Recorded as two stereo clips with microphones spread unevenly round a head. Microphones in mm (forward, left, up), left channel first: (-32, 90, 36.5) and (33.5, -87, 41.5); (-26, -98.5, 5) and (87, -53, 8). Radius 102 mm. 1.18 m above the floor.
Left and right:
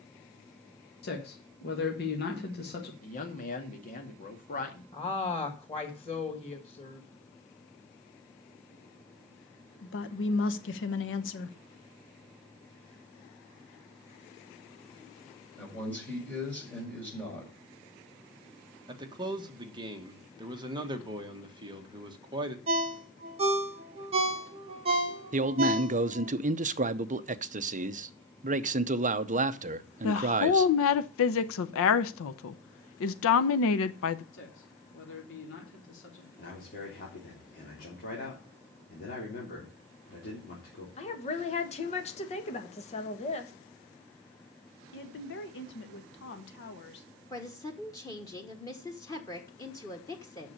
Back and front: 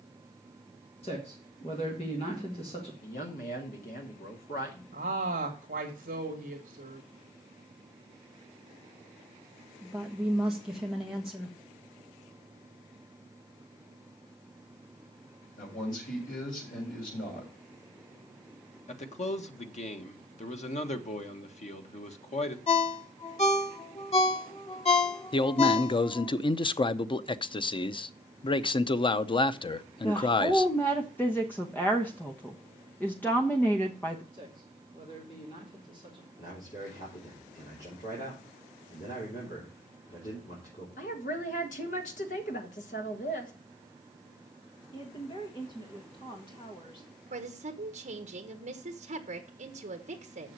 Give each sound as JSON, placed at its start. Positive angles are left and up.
{"t": 1.0, "sound": "a man speaking", "azimuth_deg": 145, "distance_m": 1.8}
{"t": 3.0, "sound": "a man speaking", "azimuth_deg": 160, "distance_m": 1.9}
{"t": 4.9, "sound": "a woman speaking", "azimuth_deg": 45, "distance_m": 1.8}
{"t": 9.8, "sound": "a woman speaking", "azimuth_deg": 110, "distance_m": 1.1}
{"t": 15.6, "sound": "a man speaking", "azimuth_deg": -170, "distance_m": 6.0}
{"t": 18.9, "sound": "a man speaking", "azimuth_deg": -135, "distance_m": 1.4}
{"t": 22.7, "sound": "a ringtone", "azimuth_deg": -130, "distance_m": 1.6}
{"t": 25.3, "sound": "a man speaking", "azimuth_deg": -115, "distance_m": 0.7}
{"t": 30.0, "sound": "a woman speaking", "azimuth_deg": 120, "distance_m": 0.7}
{"t": 34.3, "sound": "a man speaking", "azimuth_deg": 135, "distance_m": 3.0}
{"t": 36.4, "sound": "a man speaking", "azimuth_deg": 155, "distance_m": 3.5}
{"t": 41.0, "sound": "a woman speaking", "azimuth_deg": 165, "distance_m": 1.6}
{"t": 44.9, "sound": "a woman speaking", "azimuth_deg": 135, "distance_m": 1.6}
{"t": 47.3, "sound": "a woman speaking", "azimuth_deg": 40, "distance_m": 1.2}